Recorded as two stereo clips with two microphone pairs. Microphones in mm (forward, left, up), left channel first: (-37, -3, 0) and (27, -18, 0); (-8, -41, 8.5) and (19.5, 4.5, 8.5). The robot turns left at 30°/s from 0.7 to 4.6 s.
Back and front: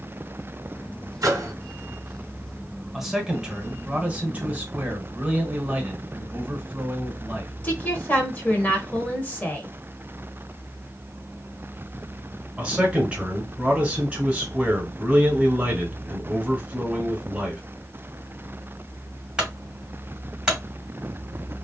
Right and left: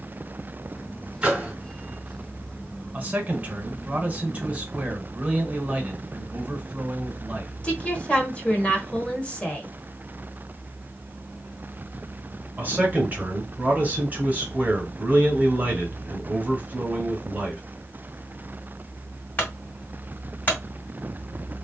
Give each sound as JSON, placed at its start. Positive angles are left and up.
{"t": 1.2, "sound": "a microwave", "azimuth_deg": -10, "distance_m": 1.5}
{"t": 2.9, "sound": "a man speaking", "azimuth_deg": 70, "distance_m": 1.0}
{"t": 7.6, "sound": "a woman speaking", "azimuth_deg": -155, "distance_m": 1.0}
{"t": 12.6, "sound": "a man speaking", "azimuth_deg": 45, "distance_m": 1.5}
{"t": 19.4, "sound": "a clunk", "azimuth_deg": -85, "distance_m": 1.6}